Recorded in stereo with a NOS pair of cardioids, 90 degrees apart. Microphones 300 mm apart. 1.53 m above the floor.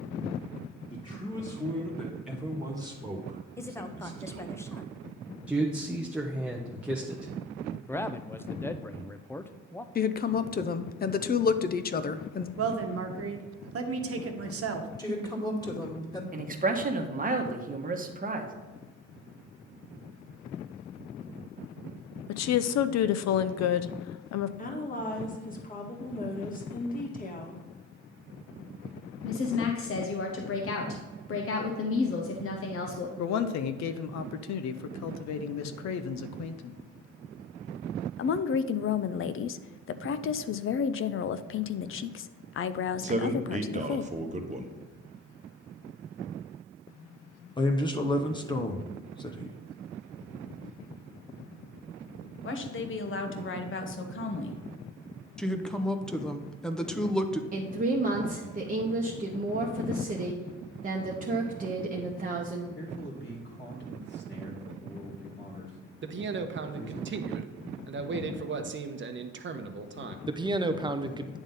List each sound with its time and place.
0.9 s a man speaking: 15° left, 1.9 m; by 4.6 s 50° right, 1.5 m
3.6 s a woman speaking: 10° left, 0.9 m
5.5 s a man speaking: 5° right, 0.7 m
7.9 s a man speaking: 10° left, 0.5 m
9.9 s a woman speaking: 30° left, 0.6 m
12.6 s a man speaking: 50° right, 1.2 m
15.0 s a woman speaking: 15° left, 2 m
16.3 s a man speaking: 30° right, 1.1 m
22.3 s a woman speaking: 65° left, 0.6 m
24.6 s a woman speaking: 25° left, 1.8 m
29.2 s a woman speaking: 45° left, 0.9 m
33.2 s a man speaking: 65° left, 0.6 m
38.2 s a woman speaking: 45° left, 0.5 m
43.0 s a man speaking: 25° right, 1.0 m
47.6 s a man speaking: 15° left, 0.8 m
52.4 s a woman speaking: 40° left, 1.2 m
55.4 s a woman speaking: straight ahead, 0.7 m
57.5 s a woman speaking: 30° right, 1.0 m
62.8 s a man speaking: 35° left, 1.9 m
66.0 s a man speaking: 40° right, 0.9 m
70.3 s a man speaking: 15° right, 0.6 m